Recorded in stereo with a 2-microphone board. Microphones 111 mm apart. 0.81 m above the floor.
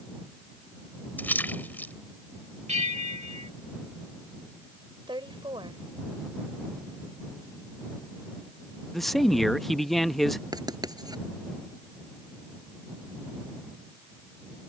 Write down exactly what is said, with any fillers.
thirty-four. The same year, he began his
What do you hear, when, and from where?
1.2 s a splash: 15° left (ahead or behind)
2.7 s a bell: 80° right
5.1 s a woman speaking: 50° right (ahead or behind)
8.9 s a man speaking: centre (ahead or behind)
10.5 s writing: 35° right (ahead or behind)